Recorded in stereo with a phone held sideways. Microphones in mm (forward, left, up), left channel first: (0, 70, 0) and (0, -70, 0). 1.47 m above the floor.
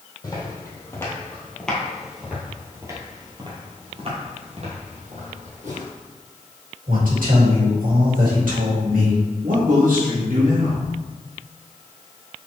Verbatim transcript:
Want to tell you all that he told me. What will the street do now?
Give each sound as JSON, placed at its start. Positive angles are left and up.
{"t": 0.2, "sound": "footsteps", "side_deg": 25, "distance_m": 2.5}
{"t": 6.9, "sound": "a man speaking", "side_deg": -80, "distance_m": 2.5}
{"t": 9.4, "sound": "a man speaking", "side_deg": -75, "distance_m": 2.0}